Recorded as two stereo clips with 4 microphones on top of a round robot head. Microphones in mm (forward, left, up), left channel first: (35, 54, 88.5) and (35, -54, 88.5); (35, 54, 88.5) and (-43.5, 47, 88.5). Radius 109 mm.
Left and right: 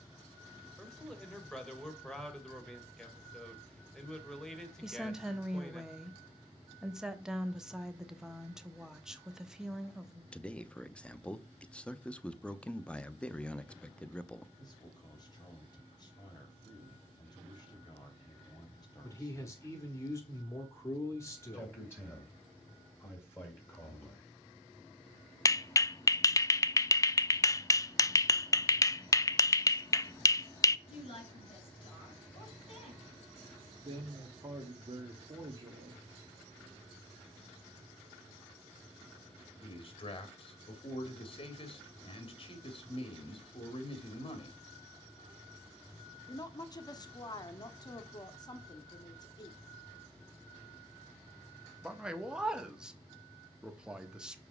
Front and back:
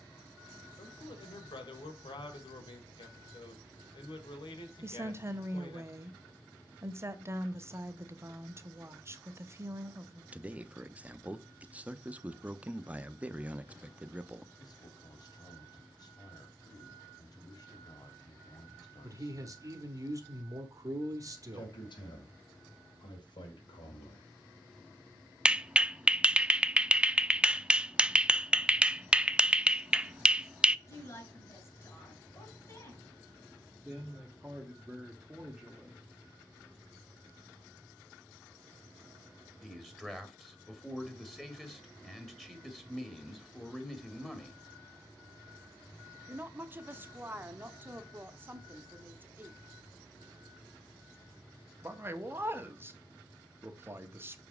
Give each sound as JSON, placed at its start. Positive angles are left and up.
{"t": 0.8, "sound": "a man speaking", "azimuth_deg": 5, "distance_m": 2.0}
{"t": 4.8, "sound": "a woman speaking", "azimuth_deg": -170, "distance_m": 1.1}
{"t": 10.3, "sound": "a man speaking", "azimuth_deg": 150, "distance_m": 0.7}
{"t": 14.6, "sound": "a man speaking", "azimuth_deg": 40, "distance_m": 3.5}
{"t": 19.0, "sound": "a man speaking", "azimuth_deg": 150, "distance_m": 1.2}
{"t": 21.5, "sound": "a man speaking", "azimuth_deg": 25, "distance_m": 3.0}
{"t": 25.4, "sound": "a clap", "azimuth_deg": 115, "distance_m": 0.6}
{"t": 30.9, "sound": "a woman speaking", "azimuth_deg": 55, "distance_m": 4.5}
{"t": 33.9, "sound": "a man speaking", "azimuth_deg": -95, "distance_m": 1.6}
{"t": 39.6, "sound": "a man speaking", "azimuth_deg": 85, "distance_m": 1.7}
{"t": 46.3, "sound": "a woman speaking", "azimuth_deg": 130, "distance_m": 1.1}
{"t": 51.8, "sound": "a man speaking", "azimuth_deg": -165, "distance_m": 1.2}